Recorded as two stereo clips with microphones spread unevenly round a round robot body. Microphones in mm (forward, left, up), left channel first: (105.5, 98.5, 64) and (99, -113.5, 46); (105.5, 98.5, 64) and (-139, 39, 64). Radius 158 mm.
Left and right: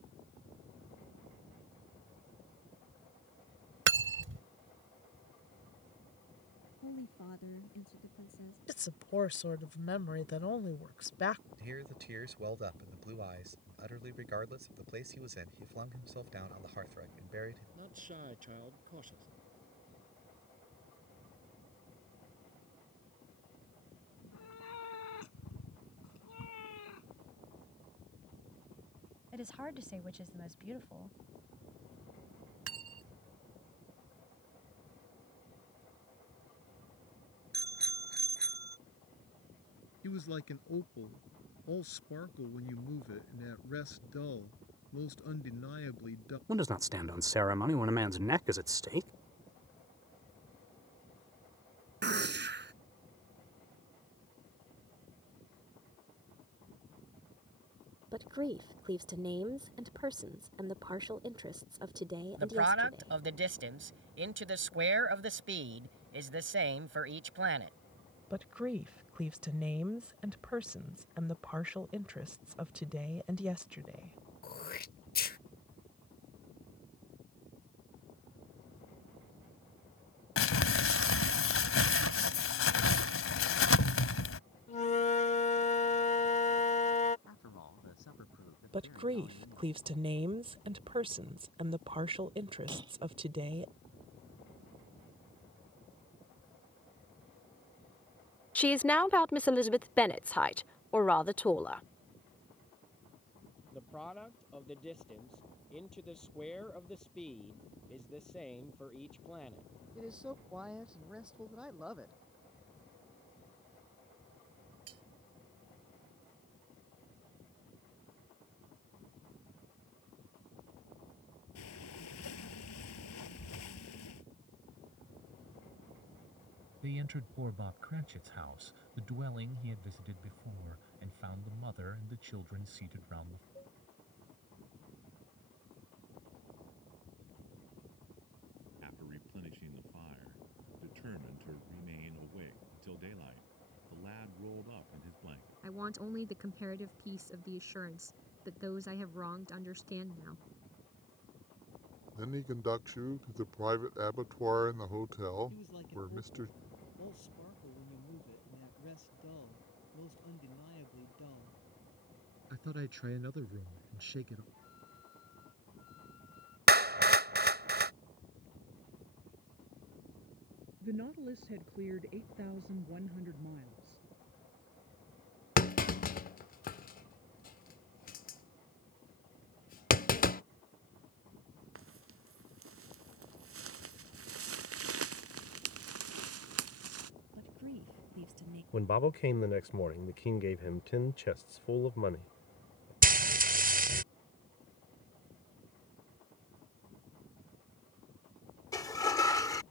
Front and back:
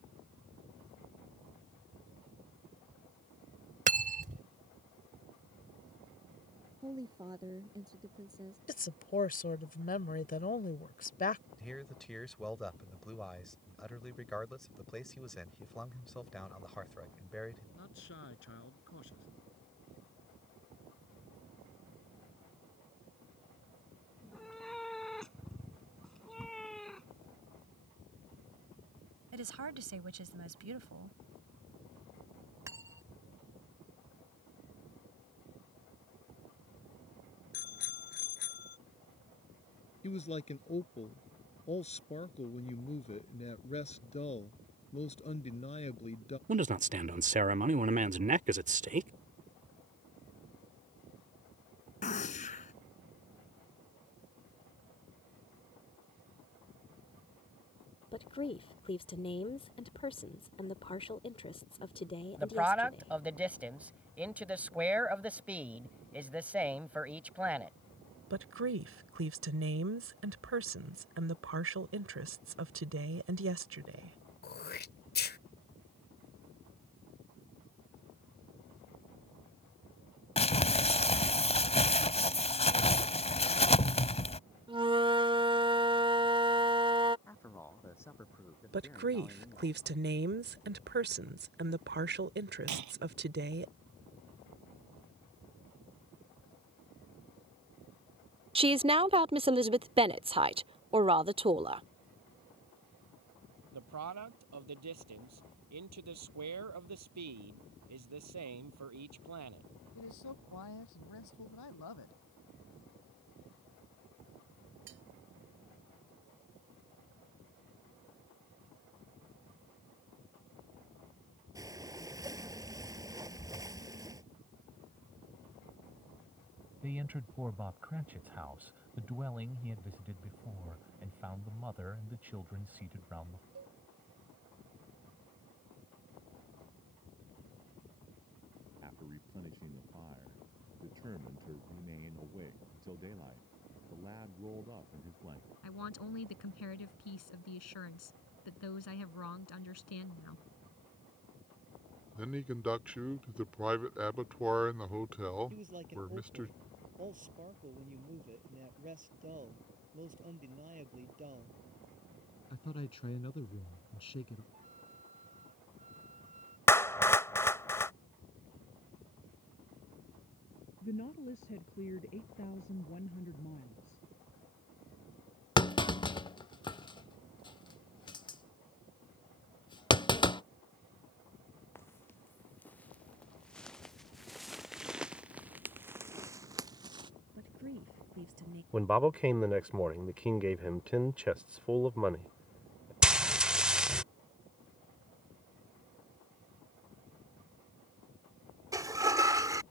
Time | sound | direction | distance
3.9 | cutlery clinking | 105° right | ?
6.8 | a woman speaking | 120° left | ?
8.7 | a woman speaking | 65° left | ?
11.6 | a man speaking | 75° right | ?
17.8 | a man speaking | 40° right | ?
24.2 | a cat meowing | 100° left | ?
29.3 | a woman speaking | 175° right | ?
32.7 | cutlery clinking | 85° right | ?
37.5 | a bicycle bell | 50° right | ?
40.0 | a man speaking | 80° left | ?
46.5 | a man speaking | 140° right | ?
52.0 | a gunshot | 55° right | ?
58.1 | a woman speaking | 40° right | ?
62.4 | a man speaking | 80° right | ?
68.3 | a woman speaking | 170° right | ?
74.4 | throat clearing | 50° left | ?
80.4 | crumpling | 80° left | ?
84.7 | a flute | 135° left | ?
87.3 | a man speaking | 95° left | ?
88.7 | a woman speaking | 140° right | ?
92.7 | breaking glass | 165° right | ?
98.5 | a woman speaking | 175° left | ?
103.7 | a man speaking | 175° left | ?
110.0 | a man speaking | 5° right | ?
114.9 | cutlery clinking | 115° right | ?
121.5 | breathing | 115° left | ?
126.8 | a man speaking | 85° right | ?
133.6 | a cowbell | 165° left | ?
138.8 | a man speaking | 90° right | ?
145.6 | a woman speaking | 15° right | ?
152.2 | a man speaking | 90° right | ?
155.5 | a man speaking | 135° left | ?
162.5 | a man speaking | 60° right | ?
164.5 | a flute | 130° left | ?
166.7 | a clap | 65° right | ?
170.8 | a woman speaking | 55° right | ?
175.6 | a clunk | 75° left | ?
181.8 | footsteps | 70° right | ?
187.3 | a woman speaking | 110° right | ?
188.7 | a man speaking | 110° left | ?
193.0 | frying | 80° right | ?
198.7 | a sliding door | 145° left | ?